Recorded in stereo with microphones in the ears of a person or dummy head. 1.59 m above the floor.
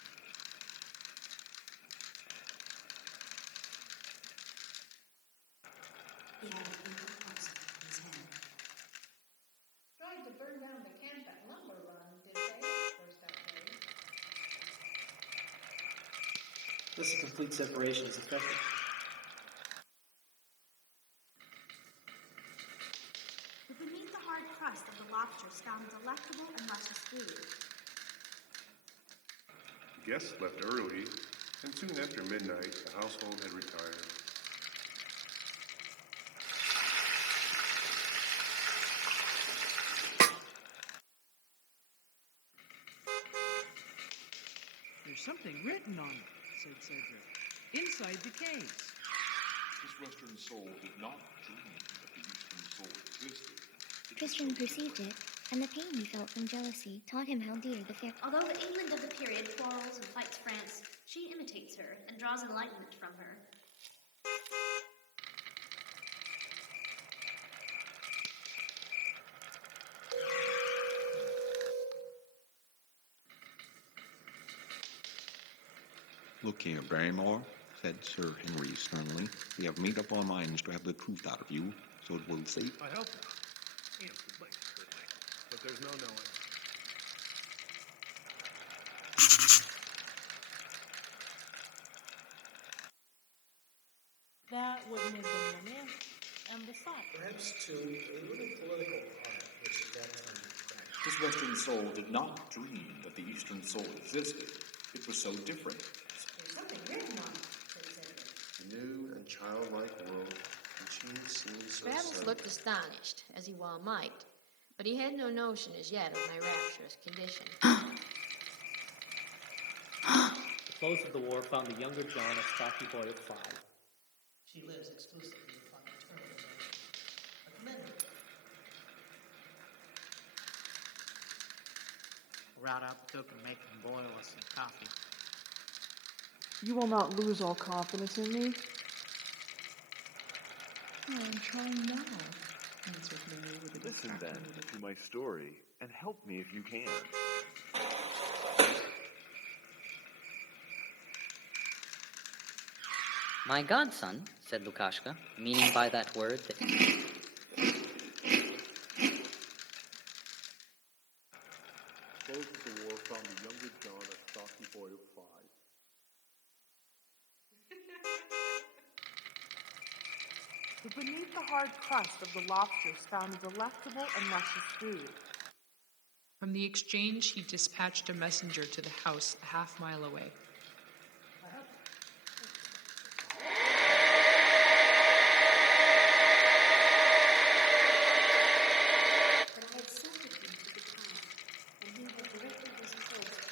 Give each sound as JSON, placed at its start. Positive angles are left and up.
{"t": 6.4, "sound": "a woman speaking", "side_deg": 75, "distance_m": 6.5}
{"t": 10.0, "sound": "a woman speaking", "side_deg": 20, "distance_m": 9.0}
{"t": 17.0, "sound": "a man speaking", "side_deg": -30, "distance_m": 4.0}
{"t": 23.7, "sound": "a woman speaking", "side_deg": 85, "distance_m": 3.0}
{"t": 30.0, "sound": "a man speaking", "side_deg": -60, "distance_m": 2.5}
{"t": 36.4, "sound": "frying", "side_deg": -90, "distance_m": 7.0}
{"t": 40.2, "sound": "a snare drum", "side_deg": -50, "distance_m": 0.6}
{"t": 45.0, "sound": "a woman speaking", "side_deg": 55, "distance_m": 0.8}
{"t": 49.8, "sound": "a man speaking", "side_deg": 0, "distance_m": 3.5}
{"t": 54.2, "sound": "a woman speaking", "side_deg": 40, "distance_m": 0.6}
{"t": 58.2, "sound": "a woman speaking", "side_deg": 75, "distance_m": 3.5}
{"t": 63.5, "sound": "a camera shutter", "side_deg": -60, "distance_m": 4.5}
{"t": 70.1, "sound": "a phone ringing", "side_deg": -75, "distance_m": 4.0}
{"t": 76.4, "sound": "a man speaking", "side_deg": 65, "distance_m": 0.8}
{"t": 82.8, "sound": "a woman speaking", "side_deg": -50, "distance_m": 1.1}
{"t": 89.2, "sound": "writing", "side_deg": 70, "distance_m": 0.8}
{"t": 94.5, "sound": "a woman speaking", "side_deg": 35, "distance_m": 1.6}
{"t": 97.1, "sound": "a man speaking", "side_deg": -50, "distance_m": 6.5}
{"t": 101.0, "sound": "a man speaking", "side_deg": 40, "distance_m": 2.5}
{"t": 106.4, "sound": "a woman speaking", "side_deg": -40, "distance_m": 8.0}
{"t": 108.6, "sound": "a man speaking", "side_deg": -85, "distance_m": 3.5}
{"t": 111.8, "sound": "a woman speaking", "side_deg": -70, "distance_m": 1.7}
{"t": 117.6, "sound": "a gasp", "side_deg": 80, "distance_m": 1.4}
{"t": 120.7, "sound": "a man speaking", "side_deg": 45, "distance_m": 1.3}
{"t": 124.5, "sound": "a man speaking", "side_deg": -80, "distance_m": 8.5}
{"t": 128.0, "sound": "keys jangling", "side_deg": -70, "distance_m": 2.0}
{"t": 132.6, "sound": "a man speaking", "side_deg": 85, "distance_m": 1.4}
{"t": 136.6, "sound": "a woman speaking", "side_deg": 0, "distance_m": 0.8}
{"t": 141.1, "sound": "a woman speaking", "side_deg": -55, "distance_m": 3.0}
{"t": 143.7, "sound": "a man speaking", "side_deg": 15, "distance_m": 0.8}
{"t": 147.7, "sound": "a sliding door", "side_deg": -25, "distance_m": 2.5}
{"t": 153.4, "sound": "a man speaking", "side_deg": 0, "distance_m": 1.0}
{"t": 155.5, "sound": "chewing", "side_deg": -45, "distance_m": 3.5}
{"t": 162.1, "sound": "a man speaking", "side_deg": -15, "distance_m": 1.7}
{"t": 167.5, "sound": "laughter", "side_deg": -5, "distance_m": 7.0}
{"t": 170.8, "sound": "a woman speaking", "side_deg": 25, "distance_m": 1.3}
{"t": 176.4, "sound": "a woman speaking", "side_deg": -90, "distance_m": 1.3}
{"t": 181.4, "sound": "a woman speaking", "side_deg": 25, "distance_m": 3.0}
{"t": 183.2, "sound": "a hair dryer", "side_deg": 0, "distance_m": 0.7}
{"t": 189.6, "sound": "a woman speaking", "side_deg": 60, "distance_m": 4.5}